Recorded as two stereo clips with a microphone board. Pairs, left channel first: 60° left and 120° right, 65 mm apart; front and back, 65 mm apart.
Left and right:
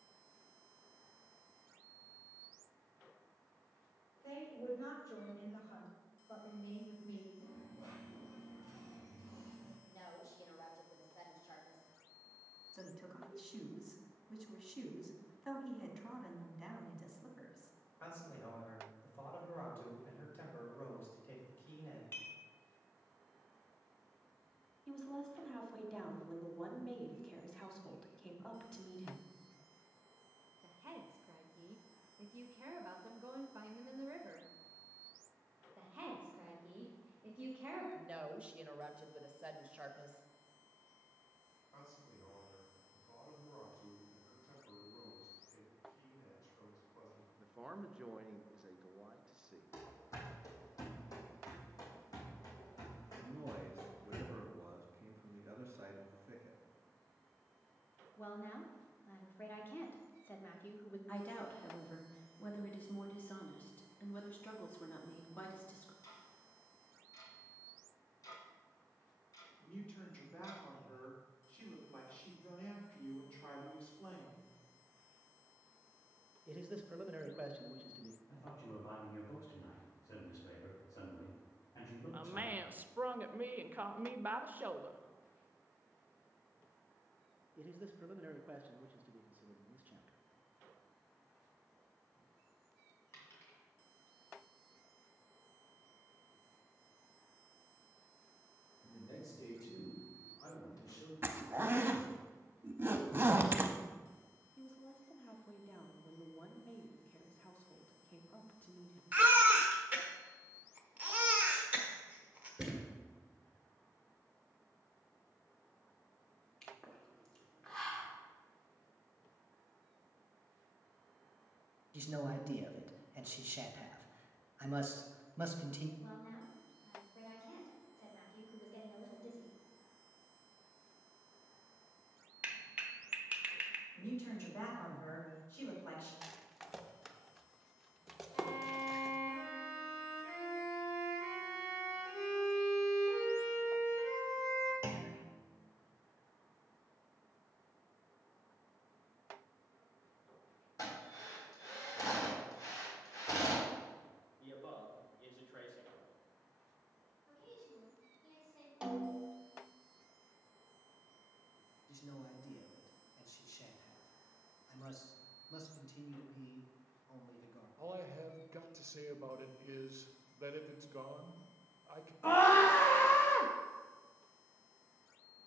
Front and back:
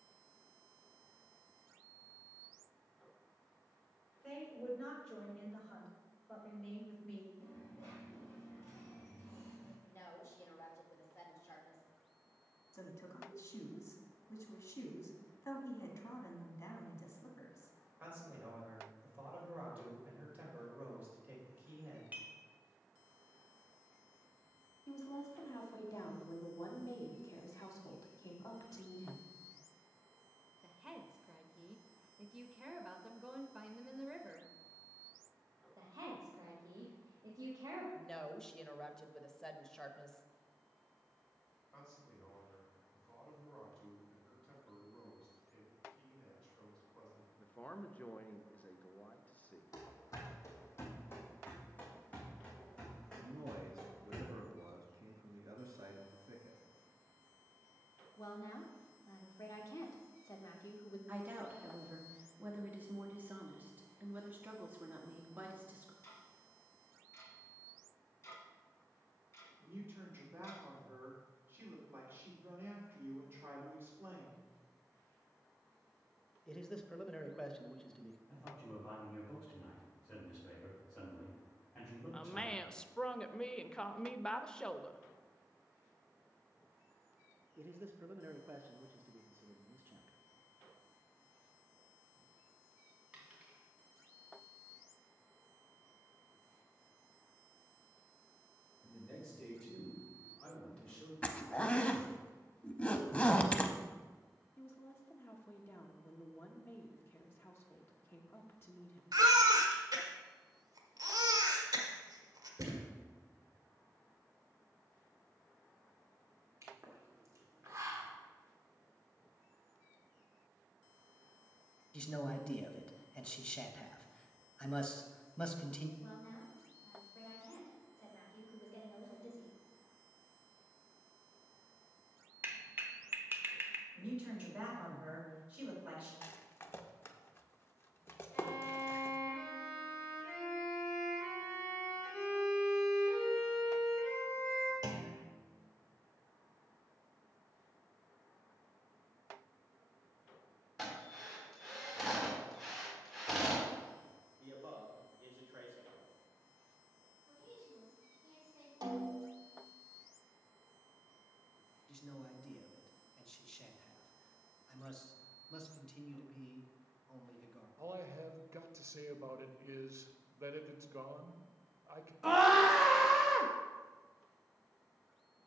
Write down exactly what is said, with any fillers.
They would not join in the hunt, but remain with me. No, she interrupted with a sudden sharpness. So he took off his shoes, which were shoes, though he had trodden them down into slippers. Constantly, however, the thought of Naratu and her temper arose to take the keen edge. He was less than halfway down when the one maid of Kara's household came up to meet him. The heads, cried he. If you care about them, go and find them in the river. The heads, cried he. If you care... No, she interrupted with a sudden sharpness. Constantly, however, the thought of Naratu and her temper arose to take the keen edge from his pleasant. The farm adjoining is a delight to see. The noise, whatever it was, came from the other side of the thicket. Well now, I'm afraid I can't, said Matthew, who was... I doubt, however, whether it is more dishonest, and whether struggles were not made quite as described. When you turned your back on her, she looked like she'd run after you and try to explain. It is this preliminary question which is to be... I thought you were binding your books tonight, said Miss Baker, suddenly. And she looked... A man sprung at me and caught me by the shoulder. It is this preliminary question which is to be considered in this chapter. And the next day, too, I want to show you. He was less than halfway down when the one maid of Kara's household came up to meet him. She's no idea of it, and she shan't have. I must, must continue. Well now, I'm afraid I can't, said Matthew, who was getting a little dizzy. When you turned your back on her, she looked like she... The above is a tracing. Occasionally, yes, say... She's no idea of it, and she shan't have. I must, must continue to be only to guard. All I have got to say about it is that if it's gone, I can... Ah!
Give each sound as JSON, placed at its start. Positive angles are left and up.
{"t": 4.2, "sound": "a woman speaking", "azimuth_deg": 75, "distance_m": 3.5}
{"t": 7.4, "sound": "a dropped coin", "azimuth_deg": 50, "distance_m": 3.5}
{"t": 9.8, "sound": "a woman speaking", "azimuth_deg": 45, "distance_m": 2.0}
{"t": 12.7, "sound": "a woman speaking", "azimuth_deg": -25, "distance_m": 1.5}
{"t": 18.0, "sound": "a man speaking", "azimuth_deg": 115, "distance_m": 3.0}
{"t": 22.1, "sound": "dishes clattering", "azimuth_deg": 115, "distance_m": 1.1}
{"t": 24.9, "sound": "a woman speaking", "azimuth_deg": -20, "distance_m": 1.7}
{"t": 30.6, "sound": "a woman speaking", "azimuth_deg": -100, "distance_m": 0.6}
{"t": 35.8, "sound": "a woman speaking", "azimuth_deg": 175, "distance_m": 1.4}
{"t": 38.0, "sound": "a woman speaking", "azimuth_deg": -70, "distance_m": 0.8}
{"t": 41.7, "sound": "a man speaking", "azimuth_deg": 80, "distance_m": 4.5}
{"t": 47.4, "sound": "a man speaking", "azimuth_deg": -50, "distance_m": 0.5}
{"t": 49.7, "sound": "running footsteps", "azimuth_deg": 20, "distance_m": 1.8}
{"t": 53.2, "sound": "a man speaking", "azimuth_deg": -165, "distance_m": 1.5}
{"t": 58.2, "sound": "a woman speaking", "azimuth_deg": 5, "distance_m": 1.3}
{"t": 61.1, "sound": "a woman speaking", "azimuth_deg": 120, "distance_m": 1.6}
{"t": 66.0, "sound": "ticking", "azimuth_deg": 45, "distance_m": 1.7}
{"t": 69.6, "sound": "a man speaking", "azimuth_deg": 125, "distance_m": 3.0}
{"t": 76.5, "sound": "a man speaking", "azimuth_deg": -65, "distance_m": 0.8}
{"t": 78.3, "sound": "a man speaking", "azimuth_deg": 80, "distance_m": 4.0}
{"t": 82.1, "sound": "a woman speaking", "azimuth_deg": -75, "distance_m": 0.5}
{"t": 87.6, "sound": "a man speaking", "azimuth_deg": -160, "distance_m": 0.5}
{"t": 93.1, "sound": "a dropped coin", "azimuth_deg": 105, "distance_m": 2.5}
{"t": 98.8, "sound": "a man speaking", "azimuth_deg": 75, "distance_m": 4.0}
{"t": 101.2, "sound": "a zipper", "azimuth_deg": -65, "distance_m": 0.7}
{"t": 104.6, "sound": "a woman speaking", "azimuth_deg": 10, "distance_m": 1.0}
{"t": 109.1, "sound": "a baby crying", "azimuth_deg": 175, "distance_m": 1.3}
{"t": 112.6, "sound": "a thud", "azimuth_deg": 165, "distance_m": 1.6}
{"t": 116.6, "sound": "a pop", "azimuth_deg": 140, "distance_m": 1.7}
{"t": 121.9, "sound": "a man speaking", "azimuth_deg": -60, "distance_m": 0.8}
{"t": 126.0, "sound": "a woman speaking", "azimuth_deg": 50, "distance_m": 2.5}
{"t": 132.4, "sound": "a clap", "azimuth_deg": -170, "distance_m": 0.8}
{"t": 133.9, "sound": "a man speaking", "azimuth_deg": 110, "distance_m": 4.0}
{"t": 136.2, "sound": "a rattle", "azimuth_deg": -35, "distance_m": 0.6}
{"t": 138.3, "sound": "a violin", "azimuth_deg": 65, "distance_m": 3.0}
{"t": 144.8, "sound": "a clunk", "azimuth_deg": -175, "distance_m": 0.9}
{"t": 150.8, "sound": "a drill", "azimuth_deg": 85, "distance_m": 3.0}
{"t": 154.4, "sound": "a man speaking", "azimuth_deg": 125, "distance_m": 1.9}
{"t": 157.3, "sound": "a woman speaking", "azimuth_deg": 140, "distance_m": 3.0}
{"t": 158.8, "sound": "a snare drum", "azimuth_deg": 165, "distance_m": 1.2}
{"t": 161.9, "sound": "a man speaking", "azimuth_deg": 80, "distance_m": 1.1}
{"t": 167.8, "sound": "a man speaking", "azimuth_deg": -150, "distance_m": 0.7}
{"t": 172.2, "sound": "a scream", "azimuth_deg": 95, "distance_m": 0.8}